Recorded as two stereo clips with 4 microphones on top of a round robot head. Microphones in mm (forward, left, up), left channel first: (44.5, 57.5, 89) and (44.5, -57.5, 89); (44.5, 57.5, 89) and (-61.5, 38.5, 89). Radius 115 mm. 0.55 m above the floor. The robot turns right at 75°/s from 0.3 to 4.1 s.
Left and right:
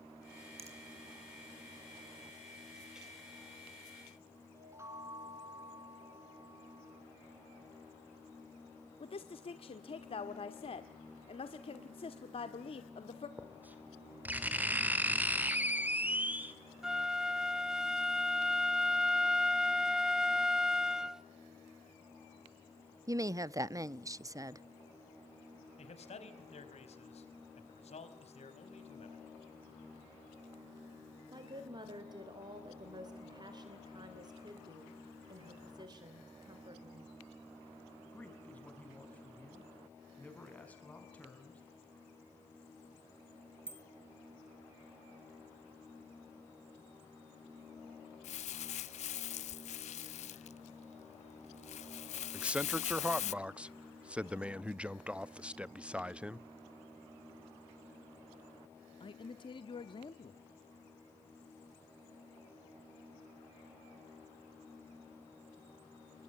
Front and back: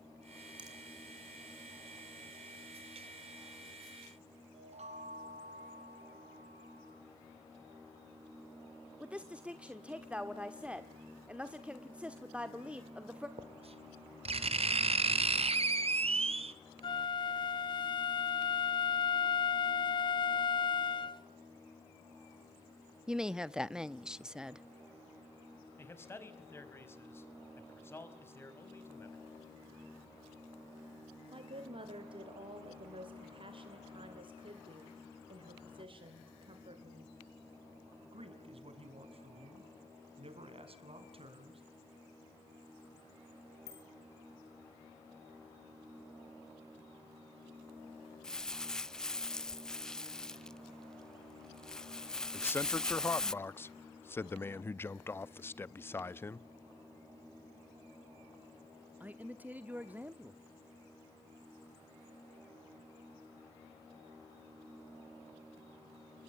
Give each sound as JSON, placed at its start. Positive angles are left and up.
{"t": 0.6, "sound": "a finger snap", "azimuth_deg": -125, "distance_m": 4.5}
{"t": 4.5, "sound": "a chime", "azimuth_deg": -160, "distance_m": 3.0}
{"t": 9.0, "sound": "a woman speaking", "azimuth_deg": 110, "distance_m": 1.5}
{"t": 13.4, "sound": "writing", "azimuth_deg": -165, "distance_m": 2.0}
{"t": 16.8, "sound": "a flute", "azimuth_deg": -5, "distance_m": 0.9}
{"t": 23.1, "sound": "a woman speaking", "azimuth_deg": -95, "distance_m": 0.7}
{"t": 25.8, "sound": "a man speaking", "azimuth_deg": 75, "distance_m": 4.5}
{"t": 31.3, "sound": "a woman speaking", "azimuth_deg": -140, "distance_m": 3.0}
{"t": 38.0, "sound": "a man speaking", "azimuth_deg": 170, "distance_m": 5.0}
{"t": 43.7, "sound": "a bicycle bell", "azimuth_deg": -50, "distance_m": 7.0}
{"t": 48.2, "sound": "crumpling", "azimuth_deg": 95, "distance_m": 0.5}
{"t": 52.3, "sound": "a man speaking", "azimuth_deg": -25, "distance_m": 0.7}
{"t": 59.0, "sound": "a man speaking", "azimuth_deg": 120, "distance_m": 1.0}